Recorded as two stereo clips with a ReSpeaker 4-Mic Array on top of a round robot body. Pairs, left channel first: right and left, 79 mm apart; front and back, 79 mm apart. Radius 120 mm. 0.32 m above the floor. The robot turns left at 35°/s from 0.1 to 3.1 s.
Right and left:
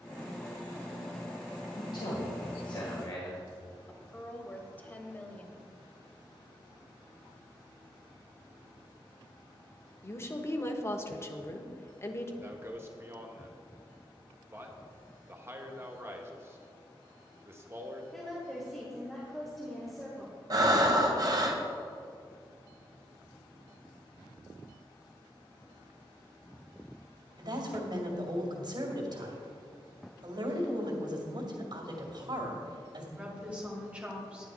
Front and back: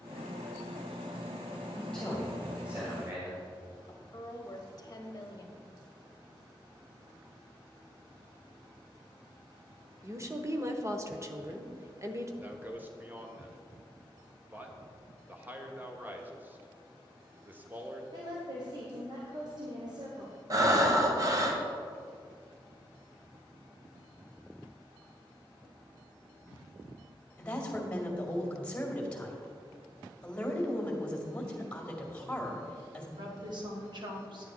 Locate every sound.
1.8 s a man speaking: 75° right, 2 m; by 3.4 s 120° right, 2 m
3.9 s a woman speaking: 35° right, 1.2 m
10.0 s a woman speaking: 135° right, 1.2 m
12.4 s a man speaking: 125° left, 1.5 m
18.1 s a woman speaking: straight behind, 1.9 m
20.5 s breathing: 135° left, 1.2 m
27.4 s a woman speaking: 75° left, 2.5 m
33.2 s a woman speaking: 165° left, 2.5 m